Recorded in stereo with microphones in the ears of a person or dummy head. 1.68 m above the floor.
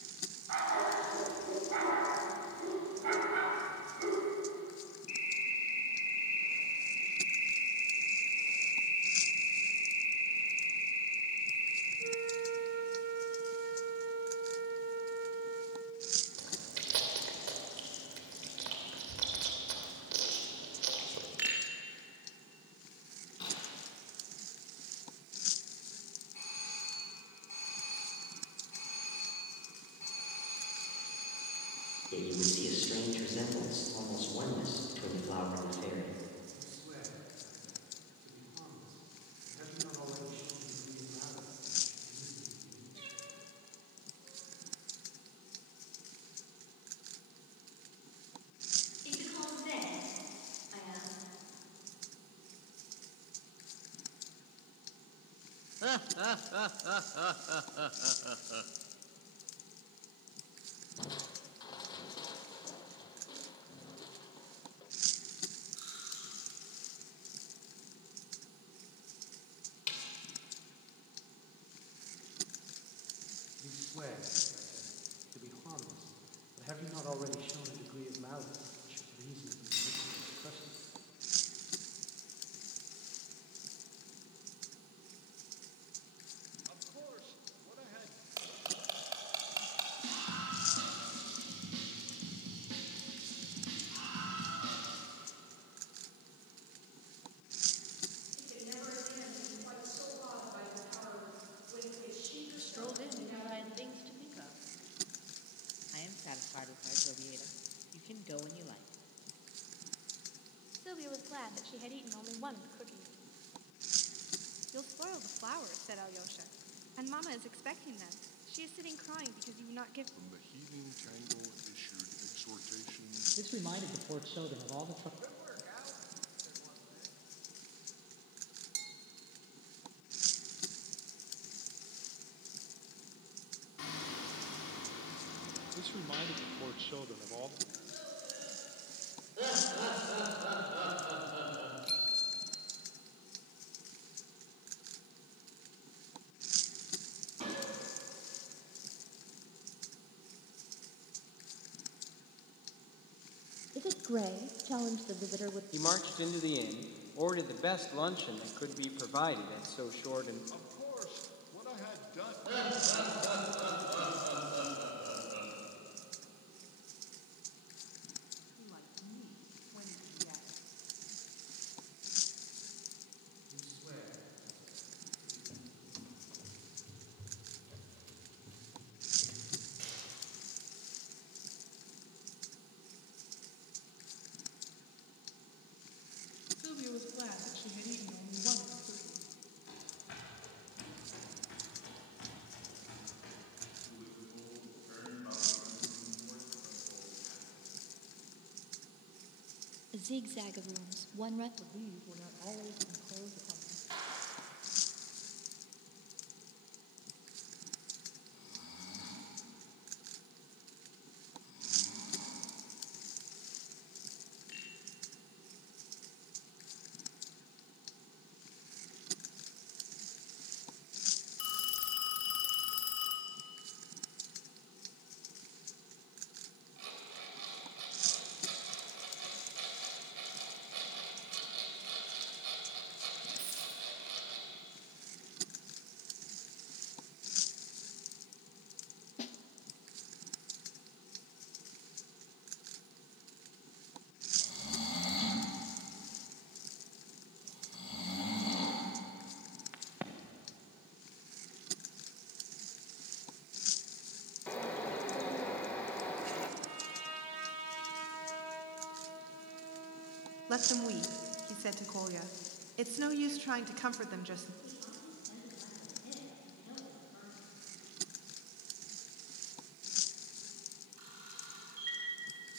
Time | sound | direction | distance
0.5 | a dog barking | 75° right (ahead or behind) | 4.5 m
5.1 | an alarm | 75° left (ahead or behind) | 5.5 m
12.0 | a flute | 50° right (ahead or behind) | 0.9 m
16.4 | chewing | 65° right (ahead or behind) | 2.5 m
21.4 | a rattle | 5° right (ahead or behind) | 1.9 m
23.4 | a gunshot | 30° left (ahead or behind) | 4 m
26.3 | a doorbell | 20° left (ahead or behind) | 6.5 m
32.1 | a man speaking | 40° left (ahead or behind) | 5.5 m
36.5 | a man speaking | 65° right (ahead or behind) | 5 m
42.9 | a cat meowing | 25° right (ahead or behind) | 4 m
49.0 | a woman speaking | 60° left (ahead or behind) | 6 m
55.8 | laughter | 80° right | 0.6 m
61.0 | crushing | 25° left (ahead or behind) | 0.6 m
65.7 | chewing | 75° right (ahead or behind) | 6.5 m
69.9 | a snare drum | 45° left (ahead or behind) | 3 m
73.6 | a man speaking | 5° right (ahead or behind) | 1.7 m
79.7 | breaking glass | 60° left (ahead or behind) | 5.5 m
86.7 | a man speaking | 45° right (ahead or behind) | 1.2 m
88.4 | cutlery clinking | 15° right (ahead or behind) | 2.5 m
90.0 | a scream | 75° right (ahead or behind) | 2.5 m
98.4 | a woman speaking | 70° right (ahead or behind) | 7.5 m
102.6 | a woman speaking | centre (ahead or behind) | 1.9 m
105.9 | a man speaking | 35° left (ahead or behind) | 0.9 m
110.8 | a woman speaking | 5° right (ahead or behind) | 1.1 m
114.7 | a woman speaking | 50° right (ahead or behind) | 0.5 m
120.2 | a man speaking | 60° right (ahead or behind) | 0.7 m
123.4 | a man speaking | 20° right (ahead or behind) | 1.1 m
125.2 | a man speaking | 60° right (ahead or behind) | 2 m
128.8 | a bell | 55° right (ahead or behind) | 0.7 m
133.8 | hammering | 65° left (ahead or behind) | 2.5 m
135.8 | a man speaking | 20° right (ahead or behind) | 1.0 m
137.7 | a child speaking | 75° left (ahead or behind) | 10 m
139.4 | laughter | 40° right (ahead or behind) | 7 m
141.8 | a bicycle bell | centre (ahead or behind) | 3.5 m
147.4 | a gunshot | 40° right (ahead or behind) | 4 m
153.8 | a woman speaking | 15° right (ahead or behind) | 0.5 m
155.7 | a man speaking | 20° left (ahead or behind) | 0.9 m
160.5 | a man speaking | 65° left (ahead or behind) | 1.7 m
162.4 | laughter | 55° right (ahead or behind) | 7.5 m
168.6 | a woman speaking | 80° left | 1.4 m
173.5 | a man speaking | 60° right (ahead or behind) | 5.5 m
175.5 | a cupboard door | 5° right (ahead or behind) | 3.5 m
179.8 | a gunshot | 50° right (ahead or behind) | 4 m
186.6 | a woman speaking | 55° left (ahead or behind) | 2.5 m
189.7 | running footsteps | 60° left (ahead or behind) | 9 m
193.8 | a man speaking | 85° left | 7.5 m
199.9 | a woman speaking | 30° right (ahead or behind) | 0.6 m
201.6 | a woman speaking | centre (ahead or behind) | 1.5 m
203.9 | a clap | 20° right (ahead or behind) | 3.5 m
208.3 | snoring | 60° left (ahead or behind) | 2.5 m
214.5 | a rattle | 50° left (ahead or behind) | 2 m
221.4 | a phone ringing | 65° left (ahead or behind) | 1.5 m
226.8 | an alarm clock | 70° right (ahead or behind) | 3.5 m
233.4 | a dropped coin | 45° right (ahead or behind) | 5 m
239.2 | a snare drum | 40° left (ahead or behind) | 0.8 m
244.4 | snoring | 30° left (ahead or behind) | 3 m
249.7 | a crack | 10° right (ahead or behind) | 1.3 m
254.5 | a bird | 10° left (ahead or behind) | 2 m
256.6 | a trumpet | 35° right (ahead or behind) | 4.5 m
260.5 | a woman speaking | 65° right (ahead or behind) | 1.0 m
264.6 | a woman speaking | 75° left (ahead or behind) | 3.5 m
271.0 | a camera shutter | 50° right (ahead or behind) | 6 m